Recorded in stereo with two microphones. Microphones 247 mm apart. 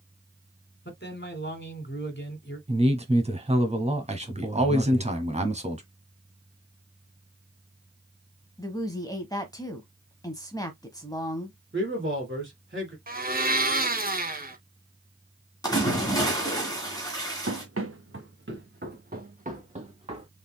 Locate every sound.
0.8 s a man speaking: 45° left (ahead or behind), 1.7 m
2.7 s a man speaking: 25° right (ahead or behind), 1.3 m
4.1 s a man speaking: 25° right (ahead or behind), 1.3 m
8.6 s a woman speaking: 15° left (ahead or behind), 1.0 m
11.7 s a man speaking: 40° right (ahead or behind), 2.5 m
13.1 s a blender: 35° right (ahead or behind), 1.0 m
15.6 s a splash: 15° left (ahead or behind), 2.5 m
17.5 s running footsteps: 65° right (ahead or behind), 1.5 m; by 20.3 s 20° right (ahead or behind), 2 m